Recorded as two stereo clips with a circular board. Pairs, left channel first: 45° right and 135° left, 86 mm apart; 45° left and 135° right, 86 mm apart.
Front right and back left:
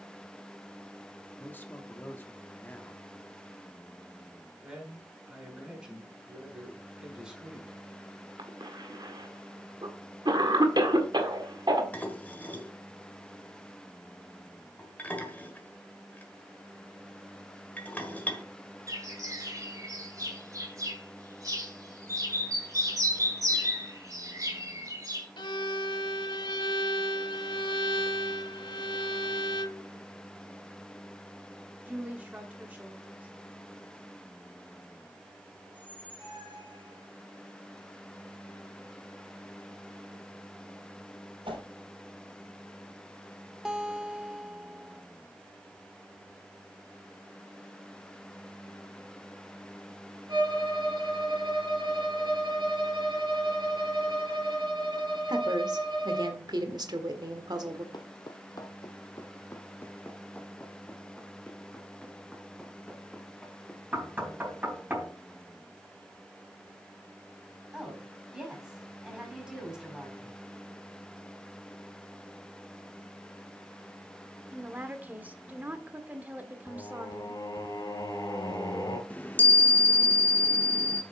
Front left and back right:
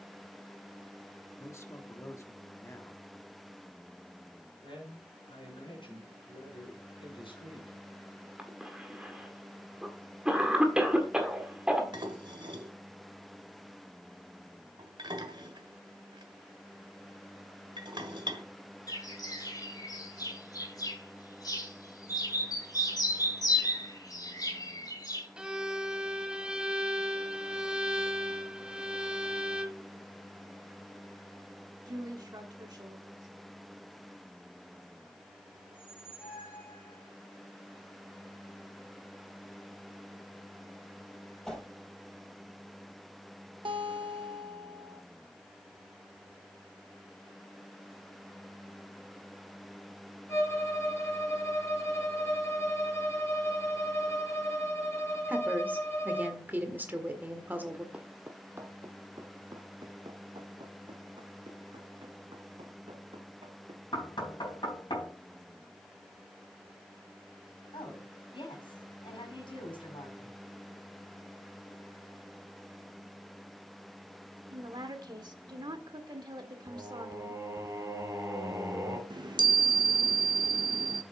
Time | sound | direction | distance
1.4 | a man speaking | 10° left | 1.3 m
4.6 | a man speaking | 55° left | 4.5 m
8.4 | a cough | 150° left | 1.6 m
11.9 | dishes clattering | 115° right | 1.5 m
18.9 | a bird | 85° left | 2.5 m
25.4 | a violin | 55° right | 0.8 m
31.8 | a woman speaking | 155° right | 1.2 m
35.7 | a squeak | 110° left | 3.5 m
41.5 | a whoosh | 130° left | 4.5 m
43.6 | a guitar | 145° right | 0.9 m
50.3 | a violin | 105° left | 4 m
55.3 | a woman speaking | 160° left | 1.6 m
57.9 | footsteps | 60° right | 1.2 m
63.9 | knocking | 70° left | 4 m
67.7 | a woman speaking | 55° left | 5 m
74.5 | a woman speaking | 155° right | 1.3 m
76.7 | singing | 85° right | 1.5 m
79.1 | a chime | 110° right | 0.6 m